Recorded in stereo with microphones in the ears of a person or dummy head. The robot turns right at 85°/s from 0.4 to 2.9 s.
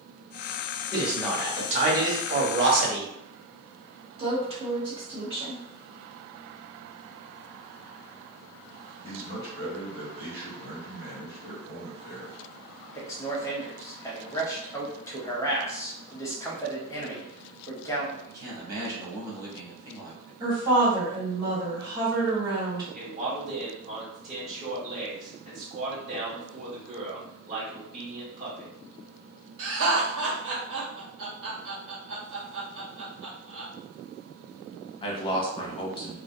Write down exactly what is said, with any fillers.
It is not hepatitis or rosity. Globe towards extinction. It is much better that they should learn to manage their own affairs. Hicks North Enders had rushed out to harass the discomfited enemy for gallantly. I can't imagine a woman living a thing like that. Her father and mother hovered around. It waddled in on its ten short legs and squatted down before the girl like an obedient puppet. I'd lost my hopes and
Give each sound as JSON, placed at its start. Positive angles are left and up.
{"t": 0.9, "sound": "a man speaking", "azimuth_deg": 150, "distance_m": 0.9}
{"t": 4.2, "sound": "a woman speaking", "side_deg": -30, "distance_m": 1.1}
{"t": 9.0, "sound": "a man speaking", "side_deg": -75, "distance_m": 1.5}
{"t": 12.9, "sound": "a man speaking", "side_deg": 20, "distance_m": 0.7}
{"t": 18.3, "sound": "a man speaking", "side_deg": -15, "distance_m": 0.9}
{"t": 20.4, "sound": "a woman speaking", "side_deg": -25, "distance_m": 1.3}
{"t": 22.9, "sound": "a man speaking", "side_deg": -40, "distance_m": 1.0}
{"t": 29.6, "sound": "laughter", "side_deg": -65, "distance_m": 1.4}
{"t": 35.0, "sound": "a man speaking", "side_deg": 30, "distance_m": 0.7}